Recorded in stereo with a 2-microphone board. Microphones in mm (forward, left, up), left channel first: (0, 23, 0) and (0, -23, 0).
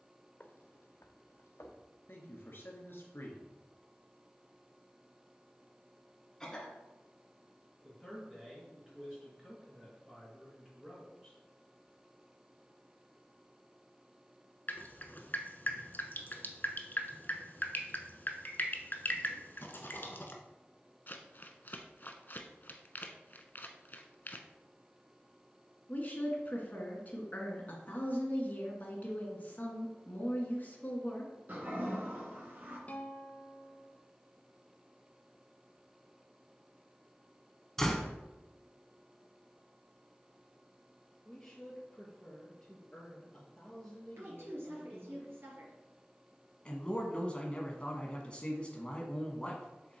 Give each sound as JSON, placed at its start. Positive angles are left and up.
{"t": 0.4, "sound": "footsteps", "side_deg": 35, "distance_m": 1.1}
{"t": 2.1, "sound": "a man speaking", "side_deg": 55, "distance_m": 1.9}
{"t": 6.4, "sound": "a cough", "side_deg": 15, "distance_m": 2.5}
{"t": 7.8, "sound": "a man speaking", "side_deg": -10, "distance_m": 2.5}
{"t": 14.7, "sound": "dripping", "side_deg": 45, "distance_m": 0.9}
{"t": 19.6, "sound": "a rattle", "side_deg": 55, "distance_m": 1.0}
{"t": 21.1, "sound": "crumpling", "side_deg": 45, "distance_m": 0.7}
{"t": 25.9, "sound": "a woman speaking", "side_deg": 40, "distance_m": 1.9}
{"t": 31.5, "sound": "a toilet flushing", "side_deg": -45, "distance_m": 2.0}
{"t": 32.9, "sound": "a guitar", "side_deg": 35, "distance_m": 0.9}
{"t": 37.8, "sound": "a door slam", "side_deg": 10, "distance_m": 0.8}
{"t": 41.2, "sound": "a woman speaking", "side_deg": 15, "distance_m": 3.0}
{"t": 44.2, "sound": "a woman speaking", "side_deg": -60, "distance_m": 3.5}
{"t": 46.6, "sound": "a man speaking", "side_deg": 25, "distance_m": 1.2}